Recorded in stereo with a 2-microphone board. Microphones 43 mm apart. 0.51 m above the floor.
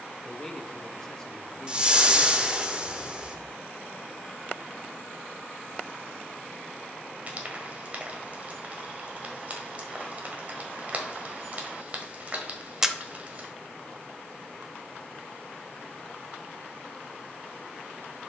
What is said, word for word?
The way they politicize and abuse the system.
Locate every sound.
0.2 s a man speaking: 15° left (ahead or behind), 0.9 m; by 2.7 s 10° left (ahead or behind), 1.0 m
1.7 s a whoosh: 20° right (ahead or behind), 0.8 m
7.3 s frying: 35° right (ahead or behind), 1.4 m
12.8 s a camera shutter: 10° right (ahead or behind), 0.6 m